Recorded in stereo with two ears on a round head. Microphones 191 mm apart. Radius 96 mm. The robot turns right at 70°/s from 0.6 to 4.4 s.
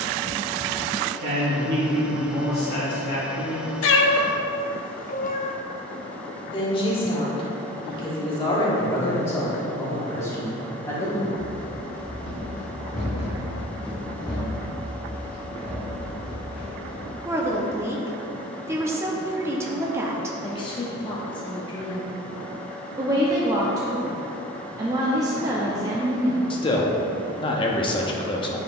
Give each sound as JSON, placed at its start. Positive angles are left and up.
{"t": 1.2, "sound": "a woman speaking", "azimuth_deg": -60, "distance_m": 2.0}
{"t": 3.8, "sound": "a cat meowing", "side_deg": 70, "distance_m": 0.6}
{"t": 6.5, "sound": "a woman speaking", "side_deg": 25, "distance_m": 1.5}
{"t": 8.8, "sound": "a man speaking", "side_deg": 15, "distance_m": 2.0}
{"t": 11.4, "sound": "running footsteps", "side_deg": 55, "distance_m": 2.0}
{"t": 17.2, "sound": "a woman speaking", "side_deg": -15, "distance_m": 0.7}
{"t": 20.4, "sound": "a woman speaking", "side_deg": 20, "distance_m": 0.7}
{"t": 23.0, "sound": "a woman speaking", "side_deg": -15, "distance_m": 0.7}
{"t": 26.5, "sound": "a man speaking", "side_deg": 25, "distance_m": 0.7}